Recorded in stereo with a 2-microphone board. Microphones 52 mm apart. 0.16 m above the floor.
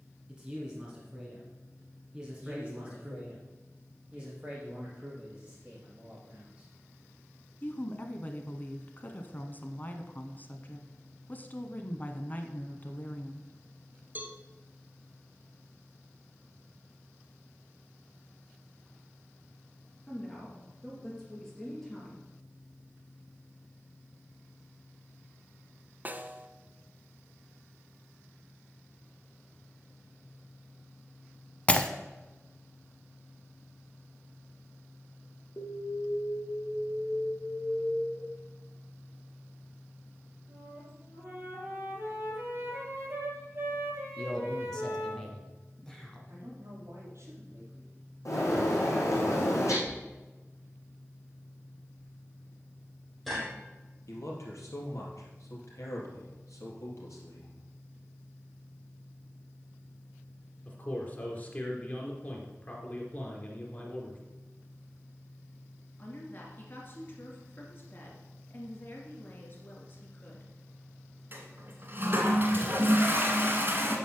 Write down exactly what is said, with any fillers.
It's you he's most afraid of. He is afraid he's most afraid of. He is afraid you won't approve of his escape on moral grounds. He whom everybody believed could have thrown some light upon the subject was still ridden by the nightmare of delirium. Come now, don't let's waste any time. The old woman said to the maiden, "Now." I don't know why it shouldn't wake me. He loved her so much, so terribly, so hopelessly. Of course, I was scared beyond the point of properly applying any of my orders. Under that, he got some turf for his bed, and there he lay as well as he could.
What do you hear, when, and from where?
0.3 s a man speaking: 15° right (ahead or behind), 2 m
2.3 s a man speaking: 25° right (ahead or behind), 5.5 m
7.6 s a woman speaking: 35° left (ahead or behind), 1.2 m
14.2 s a cowbell: 35° right (ahead or behind), 0.9 m
20.1 s a woman speaking: 10° left (ahead or behind), 4 m
26.1 s a snare drum: 35° right (ahead or behind), 0.8 m
31.7 s breaking glass: 20° left (ahead or behind), 0.8 m
35.6 s an alarm: 35° left (ahead or behind), 1.8 m
40.5 s a flute: 40° right (ahead or behind), 4.5 m
44.2 s a man speaking: 10° left (ahead or behind), 2 m
46.3 s a man speaking: 55° right (ahead or behind), 4 m
48.2 s a bird: 80° left, 3.5 m
49.9 s knocking: centre (ahead or behind), 4.5 m
54.1 s a man speaking: 70° left (ahead or behind), 3.5 m
60.6 s a man speaking: 30° left (ahead or behind), 2.5 m
66.0 s a woman speaking: 40° left (ahead or behind), 2.5 m
71.3 s a toilet flushing: 40° right (ahead or behind), 2.0 m